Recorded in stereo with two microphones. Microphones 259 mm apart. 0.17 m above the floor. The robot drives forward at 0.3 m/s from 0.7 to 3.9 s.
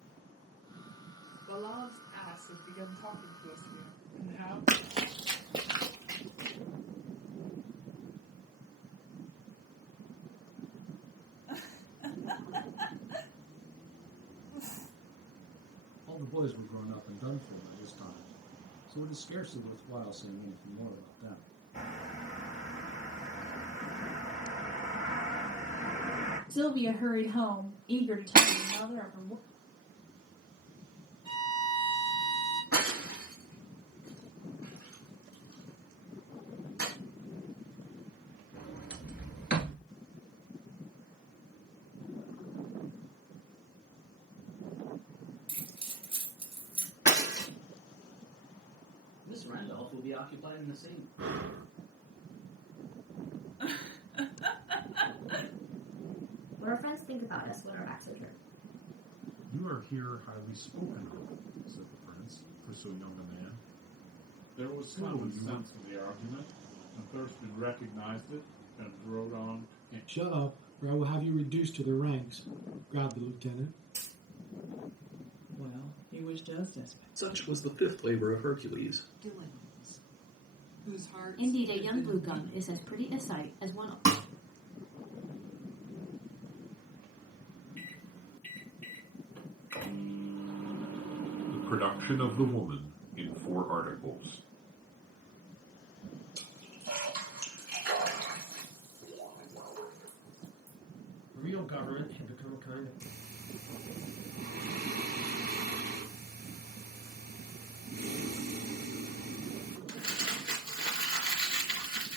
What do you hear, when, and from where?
1.5 s a woman speaking: 40° left (ahead or behind), 3 m; by 4.6 s 35° left (ahead or behind), 3.5 m
4.7 s running footsteps: 30° right (ahead or behind), 0.6 m; by 6.6 s 10° right (ahead or behind), 1.8 m
11.5 s a giggle: 35° left (ahead or behind), 0.8 m
16.1 s a man speaking: 15° right (ahead or behind), 1.3 m
21.7 s a bird: 30° left (ahead or behind), 1.0 m
26.5 s a woman speaking: 15° left (ahead or behind), 3 m
28.4 s breaking glass: 35° right (ahead or behind), 0.5 m
31.2 s a violin: 15° left (ahead or behind), 3.5 m
32.7 s breaking glass: 55° left (ahead or behind), 2.5 m
38.5 s a sliding door: 40° left (ahead or behind), 1.2 m
45.5 s keys jangling: 20° right (ahead or behind), 1.7 m
47.0 s breaking glass: 40° left (ahead or behind), 0.8 m
49.2 s a man speaking: 35° left (ahead or behind), 2.5 m
51.2 s breathing: 60° right (ahead or behind), 0.6 m
53.6 s a giggle: 25° left (ahead or behind), 0.8 m
56.6 s a woman speaking: 40° left (ahead or behind), 2 m
59.5 s a man speaking: 15° right (ahead or behind), 1.2 m
64.6 s a man speaking: 15° left (ahead or behind), 3 m
70.1 s a man speaking: 25° right (ahead or behind), 1.4 m
73.9 s a dropped coin: 10° right (ahead or behind), 1.2 m
75.6 s a woman speaking: 20° left (ahead or behind), 2 m
77.2 s a man speaking: 50° left (ahead or behind), 1.5 m
79.2 s a woman speaking: 20° right (ahead or behind), 1.3 m
81.4 s a woman speaking: 20° left (ahead or behind), 1.1 m
84.0 s a snare drum: 15° right (ahead or behind), 2 m
87.8 s a microwave: 5° left (ahead or behind), 1.8 m
91.5 s a man speaking: 10° left (ahead or behind), 1.2 m
96.3 s a splash: 40° left (ahead or behind), 3.5 m
101.3 s a man speaking: 45° left (ahead or behind), 1.9 m
103.0 s breathing: 35° right (ahead or behind), 0.9 m
109.9 s crumpling: 20° left (ahead or behind), 2.5 m